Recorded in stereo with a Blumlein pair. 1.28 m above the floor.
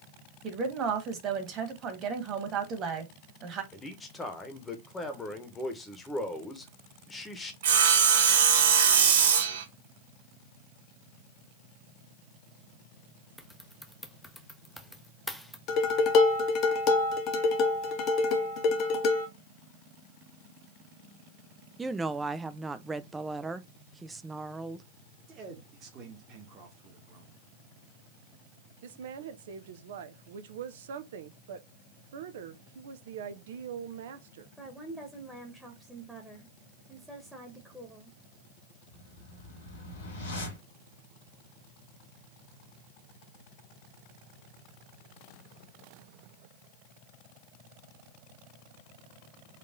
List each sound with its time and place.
0.4 s a woman speaking: 30° right, 1.7 m
3.7 s a man speaking: 15° left, 1.2 m
7.6 s sawing: 55° right, 0.9 m
13.4 s typing on a keyboard: straight ahead, 0.8 m
15.7 s dishes clattering: 40° left, 1.1 m
21.8 s a woman speaking: 10° right, 0.5 m
25.3 s a man speaking: 30° right, 1.3 m
28.8 s a woman speaking: 60° right, 0.7 m
34.6 s a woman speaking: 5° right, 1.3 m
38.9 s a whoosh: 65° left, 2.5 m